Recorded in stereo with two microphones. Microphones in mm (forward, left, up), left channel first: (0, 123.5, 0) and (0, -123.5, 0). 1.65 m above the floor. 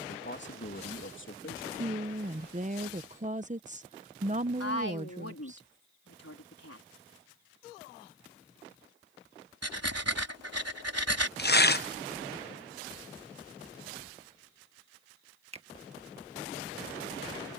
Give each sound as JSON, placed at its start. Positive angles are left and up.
{"t": 0.1, "sound": "a man speaking", "side_deg": 45}
{"t": 1.8, "sound": "a woman speaking", "side_deg": -30}
{"t": 4.6, "sound": "a woman speaking", "side_deg": 75}
{"t": 9.6, "sound": "breathing", "side_deg": -80}
{"t": 11.4, "sound": "tearing paper", "side_deg": 40}
{"t": 15.5, "sound": "a finger snap", "side_deg": -25}